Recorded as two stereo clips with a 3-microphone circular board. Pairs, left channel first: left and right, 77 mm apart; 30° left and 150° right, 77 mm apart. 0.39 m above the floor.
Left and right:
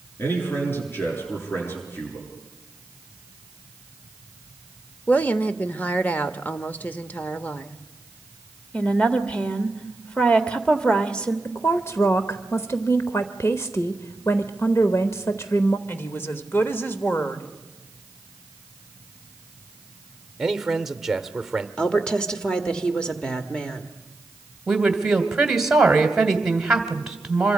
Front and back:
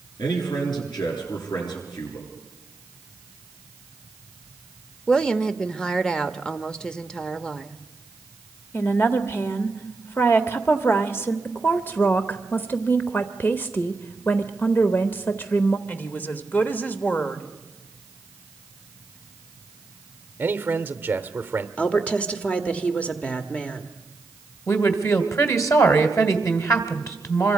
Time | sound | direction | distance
0.2 | a man speaking | 30° left | 7 m
5.1 | a woman speaking | 95° left | 0.8 m
8.7 | a woman speaking | 30° left | 1.3 m
11.4 | a woman speaking | 75° left | 1.0 m
15.9 | a woman speaking | 70° left | 1.3 m
20.4 | a man speaking | 170° right | 1.1 m
21.8 | a woman speaking | 50° left | 1.2 m
24.7 | a woman speaking | 10° right | 1.7 m